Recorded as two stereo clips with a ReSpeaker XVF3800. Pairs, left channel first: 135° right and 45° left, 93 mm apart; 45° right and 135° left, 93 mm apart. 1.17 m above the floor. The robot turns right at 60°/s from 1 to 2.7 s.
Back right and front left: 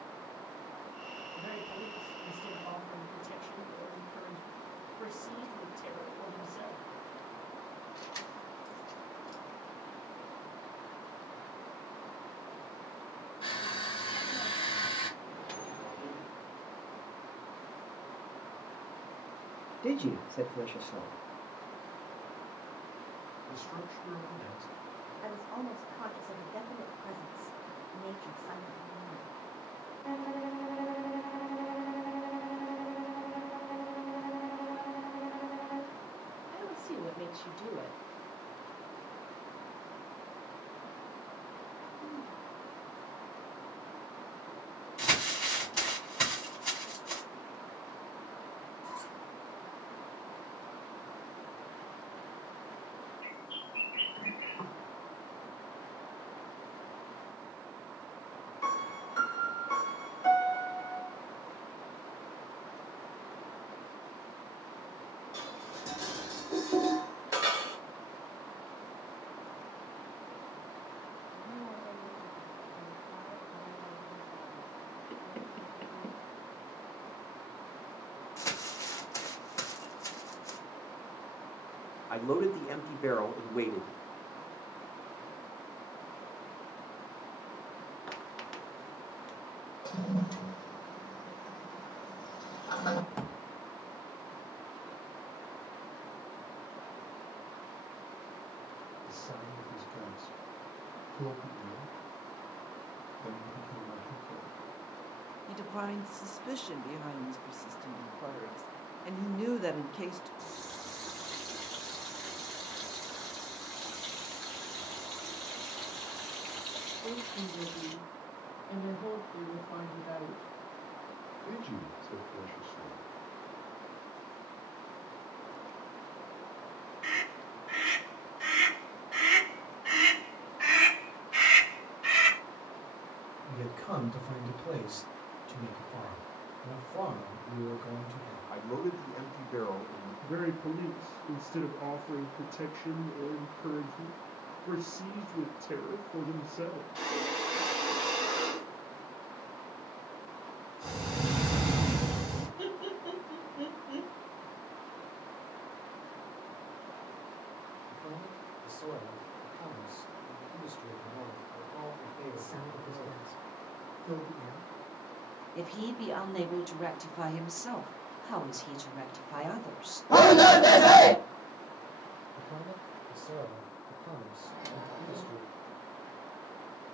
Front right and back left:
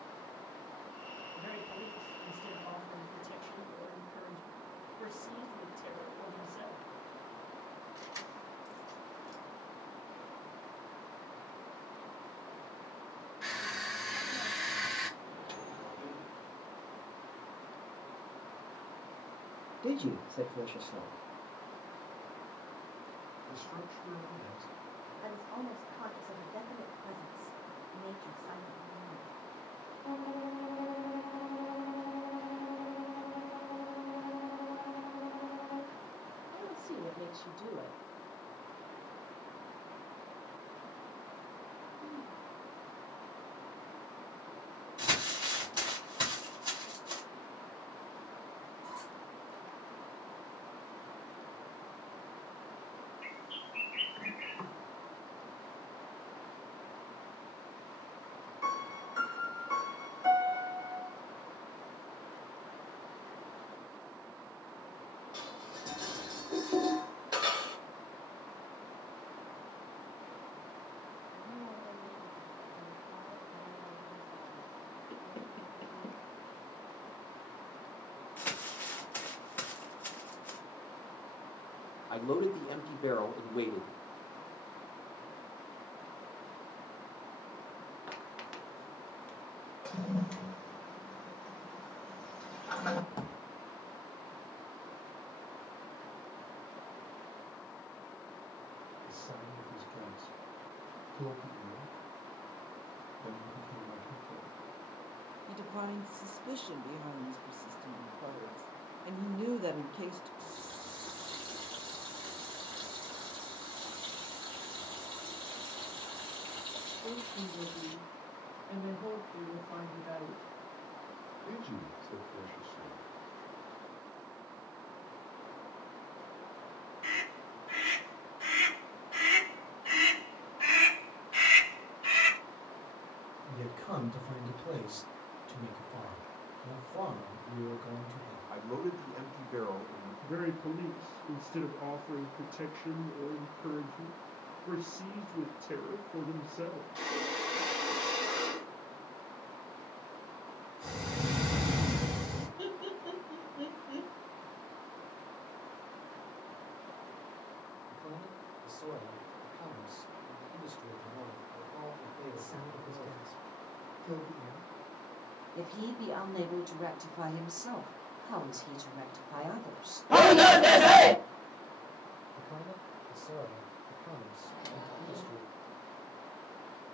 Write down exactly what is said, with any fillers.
Very funny, instead of offering protection or encourage proceed with terror for himself. Did you? Said Felicia slowly. The structure of the nest. I was almost conscious of a definite presence. Nature silently moving. I don't see what makes you do it. I loaded the empty barrel and waited. The sound of his guts filled the air. Then he became articulate. He divined suspicion behind these persistent inquiries, and he knew that in case... Please be with you, and I hope we will find it out. Did you? Said Felicia slowly. We had come to find a place to make a farm, and a farm we were going to have. I loaded the empty barrel in... Very police, instead of offering protection or encouragement, were seized with terror for himself. The climate, the soil, the commerce, and the industry of the North were all in favor of sound of his guts filled the air. If he be unable to rectify himself, how is he to rectify others? The climate, the soil, the commerce, and the industry.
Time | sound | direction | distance
1.4 | a man speaking | 50° left | 2.5 m
8.0 | keys jangling | straight behind | 1.2 m
13.4 | crushing | 135° right | 0.6 m
15.2 | a microwave | 150° left | 1.1 m
19.8 | a man speaking | 155° left | 0.8 m
23.5 | a man speaking | 110° left | 2.5 m
25.2 | a woman speaking | 110° left | 0.5 m
30.0 | a violin | 60° right | 0.8 m
36.5 | a woman speaking | 120° left | 0.8 m
42.0 | throat clearing | 110° left | 1.9 m
45.0 | crumpling | 145° left | 1.6 m
48.8 | a squeak | 90° left | 2.5 m
53.2 | a bird | 140° right | 0.6 m
58.6 | a piano | straight behind | 0.8 m
65.3 | dishes clattering | 100° left | 1.4 m
71.3 | a woman speaking | 120° left | 2.5 m
75.1 | knocking | 60° right | 1.0 m
78.4 | crumpling | 105° right | 0.7 m
82.1 | a man speaking | 75° right | 0.6 m
88.1 | footsteps | 165° left | 1.1 m
89.8 | a toilet flushing | 120° right | 0.6 m
93.1 | a drawer | 55° right | 0.5 m
99.1 | a man speaking | 140° left | 1.7 m
105.5 | a woman speaking | 130° left | 0.5 m
110.4 | a running tap | 135° left | 1.2 m
116.9 | a woman speaking | 155° right | 0.9 m
121.4 | a man speaking | 120° left | 1.7 m
127.0 | a scream | 130° left | 2 m
133.5 | a man speaking | 130° left | 2 m
138.5 | a man speaking | 175° right | 0.6 m
140.2 | a man speaking | 80° left | 0.7 m
146.9 | breathing | 125° left | 2.5 m
152.6 | laughter | 90° left | 2.5 m
157.9 | a man speaking | 115° left | 2 m
162.3 | a man speaking | 115° left | 1.3 m
165.6 | a woman speaking | 135° left | 0.9 m
170.1 | a shout | 145° right | 0.5 m
172.4 | a man speaking | 45° left | 0.5 m
174.4 | a microwave | 5° right | 0.5 m